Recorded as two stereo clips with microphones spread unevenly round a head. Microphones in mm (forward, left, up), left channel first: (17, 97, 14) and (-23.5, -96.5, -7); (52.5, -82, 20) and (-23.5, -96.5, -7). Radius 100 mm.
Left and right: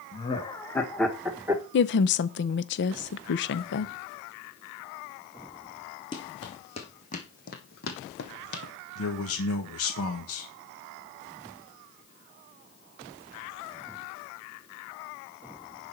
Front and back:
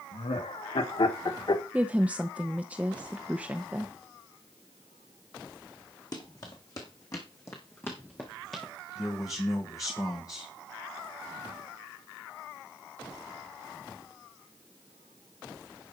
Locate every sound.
0.1 s laughter: 10° left, 1.5 m; by 1.6 s 30° right, 1.3 m
1.7 s a woman speaking: 115° left, 0.6 m
6.1 s running footsteps: 15° left, 3 m; by 8.7 s 90° left, 2 m
8.9 s a man speaking: 85° left, 1.6 m